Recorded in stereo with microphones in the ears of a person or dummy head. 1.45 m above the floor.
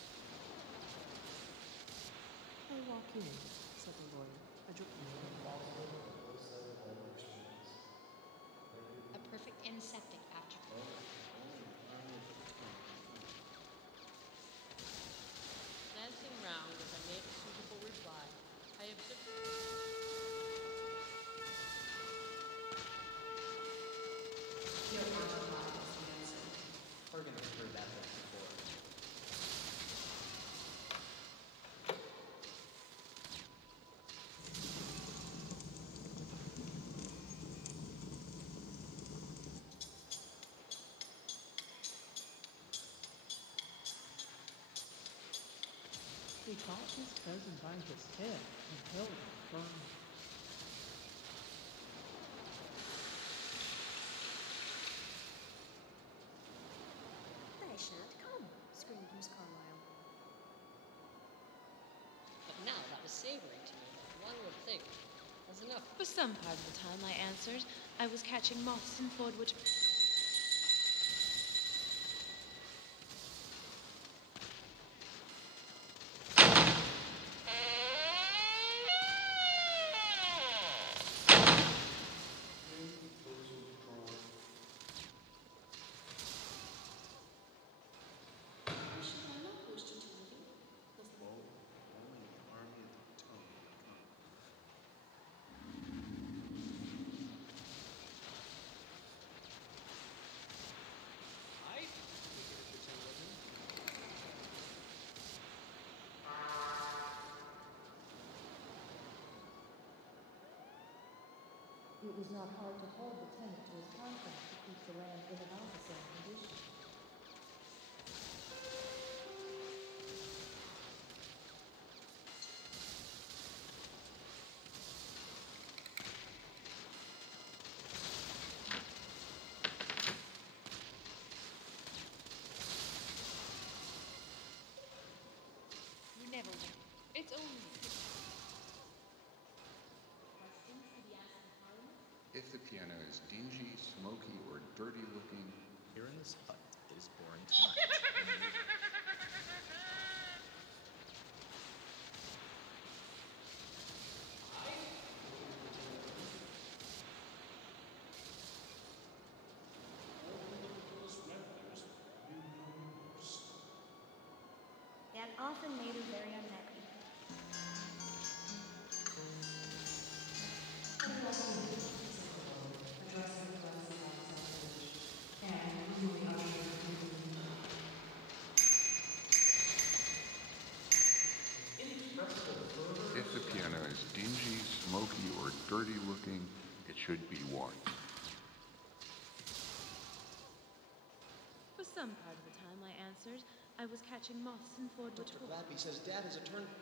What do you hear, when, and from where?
2.7 s a woman speaking: 75° right (ahead or behind), 0.6 m
5.0 s a man speaking: 25° right (ahead or behind), 5.5 m
9.1 s a woman speaking: 40° left (ahead or behind), 1.4 m
10.7 s a man speaking: 40° right (ahead or behind), 2.5 m
15.9 s a woman speaking: 5° right (ahead or behind), 1.7 m
19.2 s a flute: 20° left (ahead or behind), 3.5 m
24.9 s a woman speaking: 55° right (ahead or behind), 7 m
27.1 s a man speaking: 25° left (ahead or behind), 3 m
30.9 s a microwave: 30° left (ahead or behind), 1.0 m
34.4 s a crack: 45° left (ahead or behind), 1.1 m
39.7 s scissors: 35° left (ahead or behind), 1.9 m
46.5 s a woman speaking: 40° left (ahead or behind), 0.8 m
52.8 s a running tap: 25° left (ahead or behind), 2.5 m
57.6 s a woman speaking: 45° left (ahead or behind), 1.0 m
62.5 s a man speaking: 35° right (ahead or behind), 1.0 m
66.0 s a woman speaking: 50° left (ahead or behind), 0.6 m
69.6 s tapping: 20° right (ahead or behind), 7.5 m
76.4 s a door slam: 5° right (ahead or behind), 0.6 m
82.7 s a drawer: centre (ahead or behind), 3.5 m
88.9 s a woman speaking: 30° right (ahead or behind), 3.5 m
91.2 s a man speaking: 75° left (ahead or behind), 2 m
95.5 s snoring: 40° left (ahead or behind), 1.1 m
101.5 s a man speaking: 50° left (ahead or behind), 1.7 m
103.5 s a rattle: 20° left (ahead or behind), 0.9 m
106.2 s a trumpet: 60° left (ahead or behind), 7 m
112.0 s a woman speaking: 15° right (ahead or behind), 1.4 m
118.5 s a piano: 25° right (ahead or behind), 4.5 m
122.4 s a cowbell: 80° left, 3 m
125.5 s a rattle: 35° right (ahead or behind), 1.5 m
128.7 s a cupboard door: 10° left (ahead or behind), 0.6 m
134.8 s a cowbell: 60° right (ahead or behind), 3.5 m
136.2 s a woman speaking: 40° left (ahead or behind), 0.9 m
140.4 s a woman speaking: 45° left (ahead or behind), 1.9 m
142.3 s a man speaking: 15° right (ahead or behind), 1.4 m
145.9 s a man speaking: 80° left, 0.9 m
147.5 s laughter: 15° right (ahead or behind), 0.7 m
154.4 s a man speaking: 45° left (ahead or behind), 5.5 m
160.2 s a man speaking: 45° right (ahead or behind), 4 m
165.1 s a woman speaking: 10° right (ahead or behind), 2 m
167.3 s a guitar: 75° left (ahead or behind), 1.6 m
171.0 s a woman speaking: 70° left (ahead or behind), 9 m
177.3 s a bicycle bell: 35° right (ahead or behind), 5.5 m
181.5 s a man speaking: 40° left (ahead or behind), 6.5 m
183.1 s a man speaking: 10° left (ahead or behind), 0.8 m
187.9 s a thud: 20° right (ahead or behind), 0.8 m
191.8 s a woman speaking: 5° right (ahead or behind), 0.5 m
195.2 s a man speaking: 30° right (ahead or behind), 2 m